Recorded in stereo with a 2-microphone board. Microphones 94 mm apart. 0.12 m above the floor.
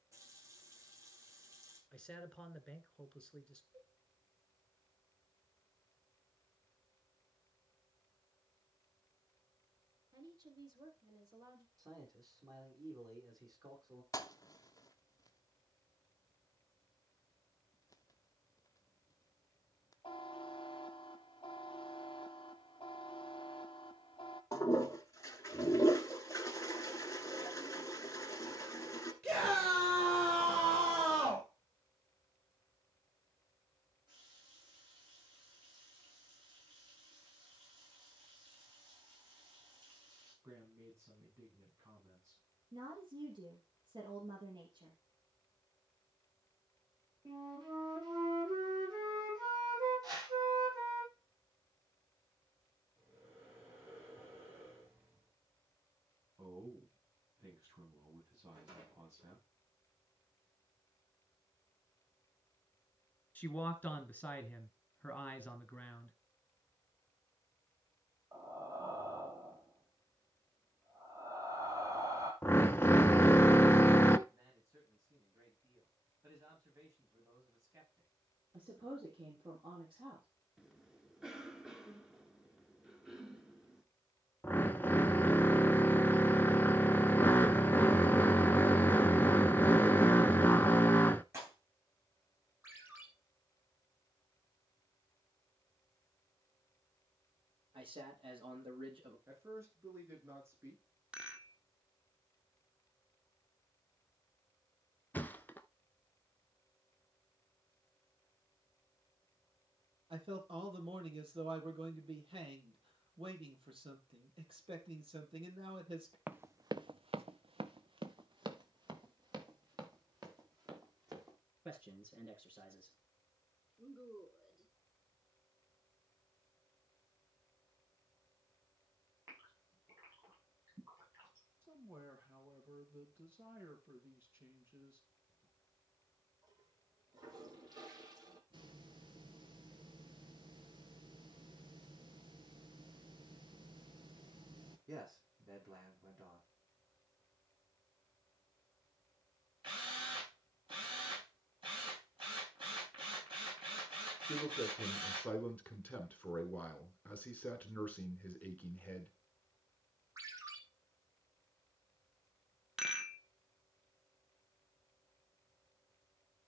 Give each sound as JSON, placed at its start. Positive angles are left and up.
{"t": 0.1, "sound": "a running tap", "side_deg": -35, "distance_m": 2.0}
{"t": 1.9, "sound": "a man speaking", "side_deg": 10, "distance_m": 1.3}
{"t": 3.7, "sound": "a cowbell", "side_deg": -35, "distance_m": 5.5}
{"t": 10.1, "sound": "a woman speaking", "side_deg": -45, "distance_m": 2.5}
{"t": 11.8, "sound": "a man speaking", "side_deg": -40, "distance_m": 4.0}
{"t": 14.1, "sound": "a pop", "side_deg": 40, "distance_m": 0.6}
{"t": 20.0, "sound": "a buzzer", "side_deg": 70, "distance_m": 0.7}
{"t": 24.5, "sound": "a toilet flushing", "side_deg": 35, "distance_m": 1.1}
{"t": 29.2, "sound": "a scream", "side_deg": -25, "distance_m": 3.0}
{"t": 34.1, "sound": "a running tap", "side_deg": -50, "distance_m": 5.0}
{"t": 40.4, "sound": "a man speaking", "side_deg": -35, "distance_m": 7.0}
{"t": 42.7, "sound": "a woman speaking", "side_deg": -55, "distance_m": 2.5}
{"t": 47.2, "sound": "a flute", "side_deg": -50, "distance_m": 4.5}
{"t": 50.0, "sound": "a whoosh", "side_deg": -45, "distance_m": 4.5}
{"t": 53.0, "sound": "breathing", "side_deg": -30, "distance_m": 6.0}
{"t": 56.4, "sound": "a man speaking", "side_deg": -35, "distance_m": 7.5}
{"t": 58.5, "sound": "a rattle", "side_deg": -45, "distance_m": 7.0}
{"t": 63.4, "sound": "a man speaking", "side_deg": 15, "distance_m": 1.7}
{"t": 68.3, "sound": "breathing", "side_deg": -35, "distance_m": 2.0}
{"t": 72.4, "sound": "a drill", "side_deg": 25, "distance_m": 0.5}
{"t": 74.3, "sound": "a man speaking", "side_deg": -35, "distance_m": 8.0}
{"t": 78.5, "sound": "a woman speaking", "side_deg": -55, "distance_m": 4.5}
{"t": 80.6, "sound": "a cough", "side_deg": -5, "distance_m": 1.3}
{"t": 84.4, "sound": "a drill", "side_deg": 20, "distance_m": 0.5}
{"t": 91.3, "sound": "a pop", "side_deg": -30, "distance_m": 9.0}
{"t": 92.6, "sound": "a ringtone", "side_deg": -25, "distance_m": 2.5}
{"t": 97.7, "sound": "a man speaking", "side_deg": -65, "distance_m": 4.5}
{"t": 99.3, "sound": "a man speaking", "side_deg": -30, "distance_m": 8.0}
{"t": 101.1, "sound": "a rattle", "side_deg": -10, "distance_m": 1.1}
{"t": 105.1, "sound": "a thud", "side_deg": 20, "distance_m": 0.6}
{"t": 110.1, "sound": "a man speaking", "side_deg": -70, "distance_m": 3.0}
{"t": 116.3, "sound": "running footsteps", "side_deg": -20, "distance_m": 0.7}
{"t": 121.7, "sound": "a man speaking", "side_deg": -20, "distance_m": 3.0}
{"t": 123.8, "sound": "a woman speaking", "side_deg": -5, "distance_m": 1.5}
{"t": 129.3, "sound": "a gasp", "side_deg": -35, "distance_m": 8.5}
{"t": 131.6, "sound": "a man speaking", "side_deg": -25, "distance_m": 3.0}
{"t": 135.3, "sound": "a toilet flushing", "side_deg": -45, "distance_m": 2.5}
{"t": 138.5, "sound": "a hiss", "side_deg": -55, "distance_m": 1.4}
{"t": 144.9, "sound": "a man speaking", "side_deg": -50, "distance_m": 5.0}
{"t": 149.6, "sound": "a drill", "side_deg": -60, "distance_m": 7.0}
{"t": 154.2, "sound": "a man speaking", "side_deg": 15, "distance_m": 1.5}
{"t": 160.2, "sound": "a ringtone", "side_deg": -35, "distance_m": 2.0}
{"t": 162.8, "sound": "a rattle", "side_deg": -5, "distance_m": 1.5}